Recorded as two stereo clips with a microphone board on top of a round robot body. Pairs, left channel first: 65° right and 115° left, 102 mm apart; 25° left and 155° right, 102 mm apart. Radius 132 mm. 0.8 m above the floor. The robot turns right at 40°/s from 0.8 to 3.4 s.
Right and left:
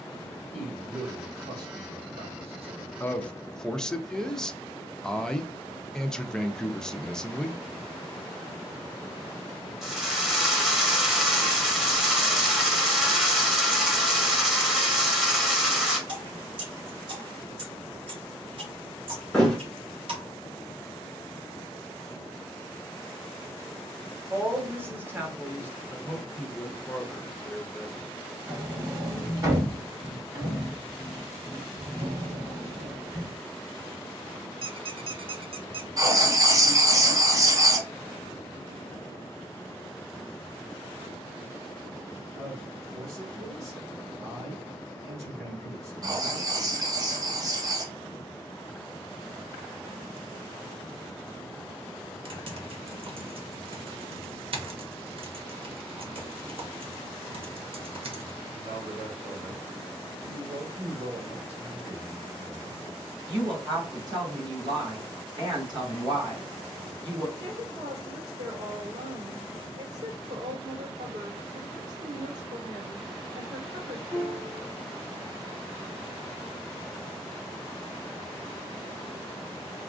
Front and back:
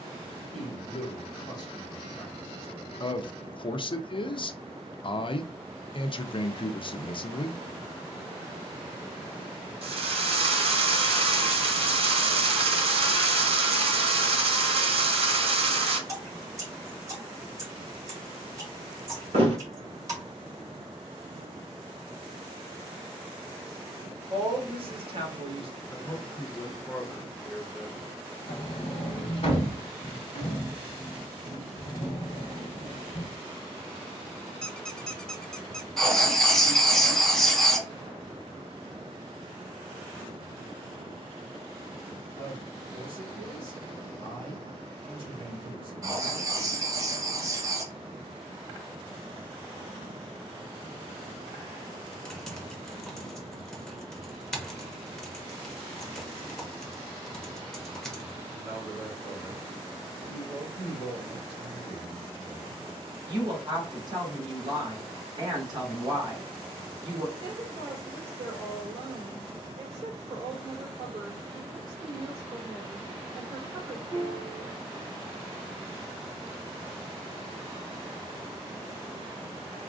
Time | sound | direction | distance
0.5 | a man speaking | 35° left | 1.8 m
3.0 | a man speaking | straight ahead | 0.6 m
9.8 | a drill | 160° right | 1.3 m
16.1 | dripping | 145° left | 1.9 m
19.3 | a thud | 155° right | 0.9 m
24.3 | a woman speaking | straight behind | 1.4 m
25.9 | a man speaking | 15° right | 1.1 m
28.5 | a sliding door | 55° left | 1.1 m
34.6 | a squeak | 105° left | 0.5 m
36.0 | writing | 105° left | 1.1 m
42.4 | a man speaking | 170° left | 1.9 m
46.0 | writing | 155° left | 1.1 m
52.2 | typing on a keyboard | 110° left | 1.2 m
58.5 | a man speaking | 135° left | 2 m
63.3 | a woman speaking | 155° left | 2 m
67.4 | a woman speaking | 150° left | 2.5 m
74.1 | a piano | 175° right | 1.6 m